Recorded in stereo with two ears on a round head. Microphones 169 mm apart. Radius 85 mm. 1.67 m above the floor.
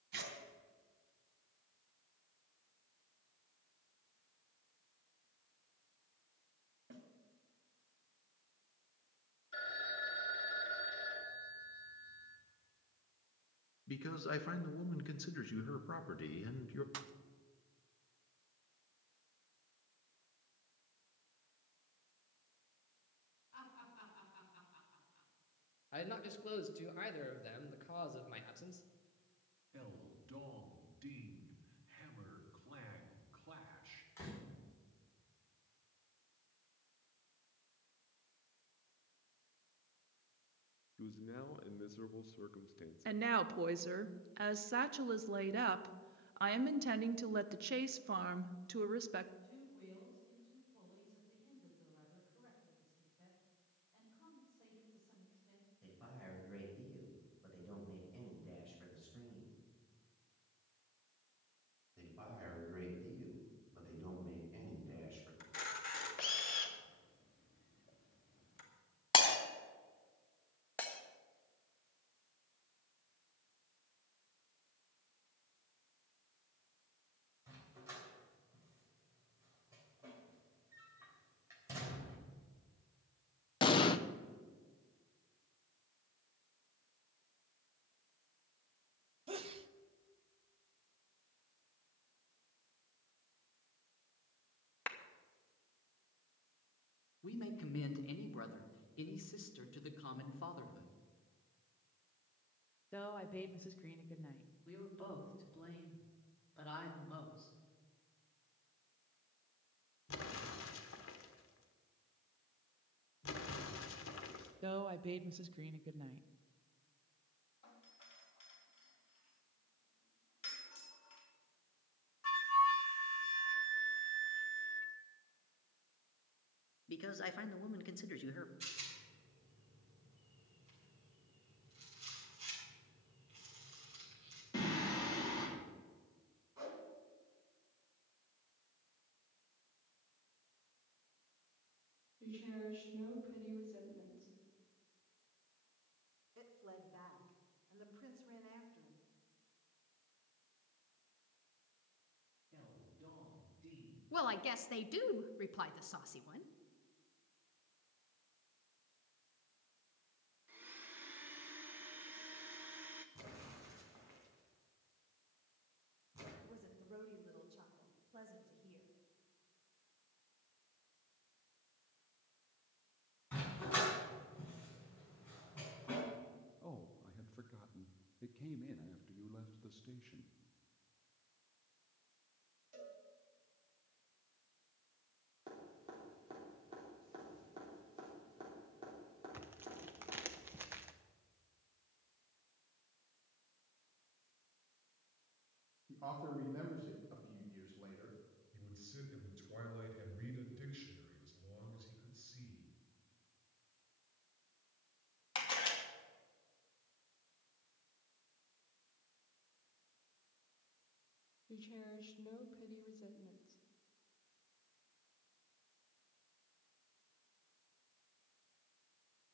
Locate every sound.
0.1 s tearing paper: 60° right (ahead or behind), 3 m
6.9 s a snare drum: 70° right (ahead or behind), 2.5 m
9.5 s a phone ringing: 30° left (ahead or behind), 2.5 m
13.9 s a man speaking: 70° left (ahead or behind), 0.9 m
16.9 s a pop: 70° right (ahead or behind), 0.6 m
23.5 s laughter: 45° left (ahead or behind), 6.5 m
25.9 s a man speaking: 40° left (ahead or behind), 1.2 m
29.7 s a man speaking: 75° right (ahead or behind), 2.5 m
34.2 s a door slam: 15° left (ahead or behind), 4.5 m
41.0 s a man speaking: 55° left (ahead or behind), 0.8 m
43.0 s a woman speaking: 55° right (ahead or behind), 0.6 m
49.4 s a man speaking: 5° left (ahead or behind), 6.5 m
55.8 s a man speaking: 5° left (ahead or behind), 7 m
62.0 s a man speaking: 10° right (ahead or behind), 7 m
65.4 s a camera shutter: 45° left (ahead or behind), 2 m
69.1 s breaking glass: 25° left (ahead or behind), 1.8 m
70.8 s breaking glass: 10° left (ahead or behind), 1.3 m
77.5 s a dog barking: 15° right (ahead or behind), 3.5 m
83.6 s an explosion: 25° left (ahead or behind), 0.6 m
89.3 s a sneeze: 30° right (ahead or behind), 0.7 m
94.9 s a clap: 10° left (ahead or behind), 1.0 m
97.2 s a man speaking: 75° left (ahead or behind), 1.5 m
102.9 s a woman speaking: 10° left (ahead or behind), 0.9 m
104.7 s a woman speaking: 5° left (ahead or behind), 3 m
110.1 s an explosion: 80° left, 1.4 m
114.6 s a woman speaking: 30° right (ahead or behind), 0.5 m
117.6 s a doorbell: 30° left (ahead or behind), 4 m
122.2 s a flute: 85° left, 1.2 m
126.9 s a man speaking: 70° left (ahead or behind), 1.0 m
128.6 s a rattle: 35° right (ahead or behind), 5 m
134.5 s singing: 20° left (ahead or behind), 3 m
136.6 s a whoosh: 20° right (ahead or behind), 3 m
142.2 s a woman speaking: 10° right (ahead or behind), 7 m
146.3 s a woman speaking: 85° right, 2.5 m
152.5 s a man speaking: 45° right (ahead or behind), 4 m
154.1 s a woman speaking: 75° left (ahead or behind), 0.9 m
160.5 s a blender: 10° right (ahead or behind), 0.9 m
163.2 s an explosion: 20° right (ahead or behind), 3.5 m
166.4 s a woman speaking: 30° right (ahead or behind), 2.5 m
173.3 s a dog barking: 10° left (ahead or behind), 5.5 m
176.6 s a man speaking: centre (ahead or behind), 0.7 m
182.7 s a cowbell: 45° right (ahead or behind), 3.5 m
185.5 s dripping: 25° right (ahead or behind), 3 m
189.3 s tearing paper: 10° right (ahead or behind), 0.8 m
195.9 s a man speaking: 15° right (ahead or behind), 1.8 m
198.5 s a man speaking: 65° right (ahead or behind), 6 m
205.3 s a camera shutter: 25° left (ahead or behind), 2.5 m
211.5 s a woman speaking: 20° left (ahead or behind), 1.2 m